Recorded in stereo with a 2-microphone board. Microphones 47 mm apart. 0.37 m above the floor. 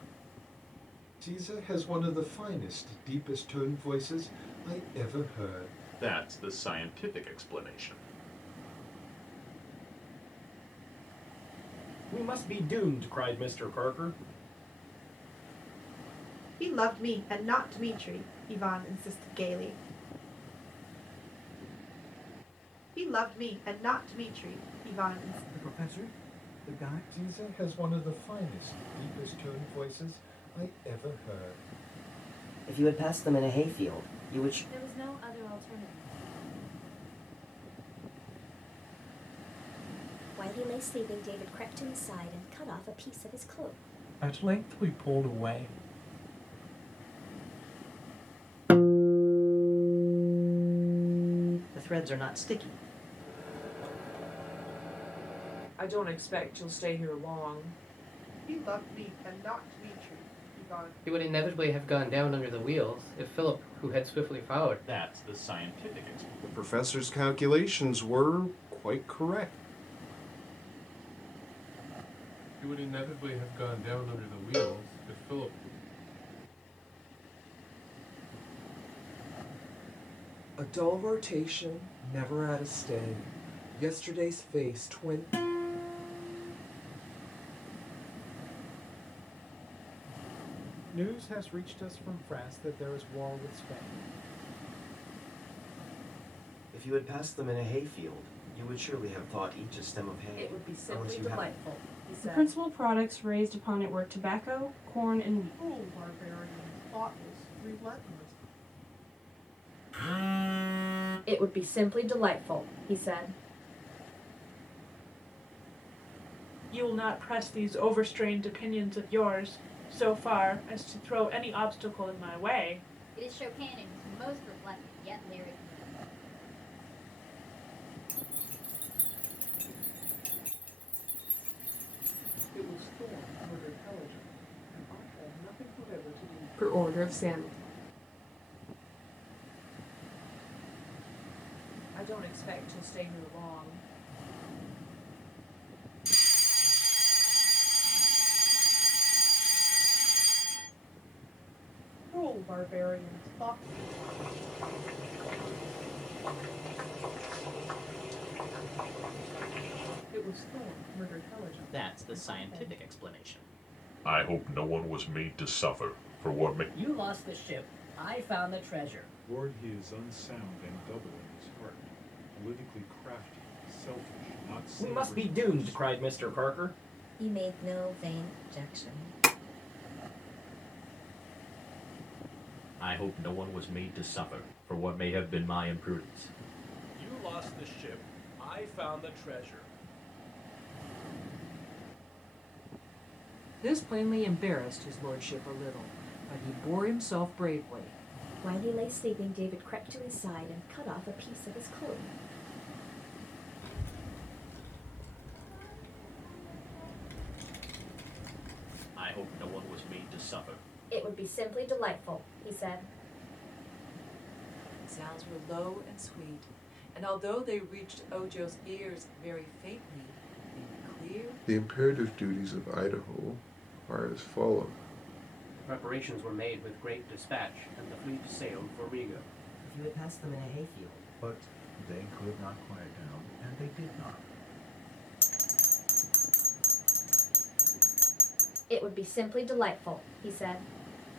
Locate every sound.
1.2 s a man speaking: 10° left (ahead or behind), 1.9 m
6.0 s a man speaking: 15° left (ahead or behind), 1.1 m
12.1 s a man speaking: 30° left (ahead or behind), 1.2 m
16.6 s a woman speaking: 20° left (ahead or behind), 1.1 m
23.0 s a woman speaking: 20° left (ahead or behind), 1.3 m
25.5 s a man speaking: 30° left (ahead or behind), 1.1 m
27.1 s a man speaking: 45° left (ahead or behind), 1.2 m
32.7 s a man speaking: 40° left (ahead or behind), 1.7 m
34.7 s a woman speaking: 30° right (ahead or behind), 1.4 m
40.4 s a woman speaking: centre (ahead or behind), 1.0 m
44.2 s a woman speaking: 5° left (ahead or behind), 1.4 m
48.7 s a guitar: 35° right (ahead or behind), 0.8 m
51.8 s a man speaking: 15° right (ahead or behind), 0.9 m
53.2 s a microwave: 15° right (ahead or behind), 1.7 m
55.8 s a woman speaking: 40° left (ahead or behind), 1.4 m
58.5 s a woman speaking: 25° right (ahead or behind), 2 m
61.1 s a man speaking: 30° right (ahead or behind), 1.2 m
64.9 s a man speaking: 30° right (ahead or behind), 1.9 m
66.4 s a man speaking: 10° left (ahead or behind), 0.8 m
72.6 s a man speaking: 40° right (ahead or behind), 1.8 m
74.5 s a cowbell: 25° left (ahead or behind), 0.6 m
80.6 s a woman speaking: 20° right (ahead or behind), 1.6 m
85.3 s a guitar: 55° left (ahead or behind), 1.1 m
90.9 s a man speaking: 10° right (ahead or behind), 0.8 m
96.7 s a man speaking: 30° right (ahead or behind), 2.0 m
100.4 s a woman speaking: 50° right (ahead or behind), 1.3 m
102.2 s a woman speaking: 45° right (ahead or behind), 2 m
105.6 s a woman speaking: 10° right (ahead or behind), 1.7 m
109.9 s a phone buzzing: 5° right (ahead or behind), 1.6 m
111.3 s a woman speaking: 35° right (ahead or behind), 1.1 m
116.7 s a woman speaking: 10° right (ahead or behind), 1.2 m
123.2 s a woman speaking: 5° right (ahead or behind), 1.1 m
128.1 s keys jangling: 30° right (ahead or behind), 0.8 m
132.5 s a woman speaking: 45° left (ahead or behind), 1.2 m
136.6 s a woman speaking: 5° left (ahead or behind), 0.8 m
141.9 s a woman speaking: 55° left (ahead or behind), 1.6 m
146.1 s a fire alarm: 10° right (ahead or behind), 2 m
152.1 s a woman speaking: 20° right (ahead or behind), 2 m
153.6 s boiling: 5° left (ahead or behind), 1.3 m
160.1 s a woman speaking: 35° right (ahead or behind), 1.9 m
161.7 s a man speaking: 5° right (ahead or behind), 0.9 m
164.1 s a man speaking: 15° left (ahead or behind), 1.3 m
166.7 s a man speaking: 45° right (ahead or behind), 2 m
169.3 s a man speaking: 15° right (ahead or behind), 1.1 m
174.8 s a man speaking: 35° right (ahead or behind), 1.0 m
177.2 s a woman speaking: 25° right (ahead or behind), 1.5 m
179.2 s tapping: centre (ahead or behind), 1.1 m
182.8 s a man speaking: 30° left (ahead or behind), 1.2 m
187.0 s a man speaking: 5° left (ahead or behind), 1.0 m
193.6 s a woman speaking: 15° right (ahead or behind), 0.8 m
198.4 s a woman speaking: 30° right (ahead or behind), 0.9 m
203.6 s a child speaking: 60° left (ahead or behind), 1.2 m
209.0 s a man speaking: 35° right (ahead or behind), 1.5 m
210.9 s a woman speaking: 40° left (ahead or behind), 1.3 m
214.9 s a woman speaking: centre (ahead or behind), 1.5 m
221.5 s a man speaking: 5° right (ahead or behind), 0.9 m
225.6 s a man speaking: 40° right (ahead or behind), 1.2 m
229.6 s a man speaking: 55° left (ahead or behind), 1.6 m
231.2 s a man speaking: 10° left (ahead or behind), 1.5 m
235.2 s a bell: 55° left (ahead or behind), 1.0 m
238.7 s a woman speaking: 20° left (ahead or behind), 0.9 m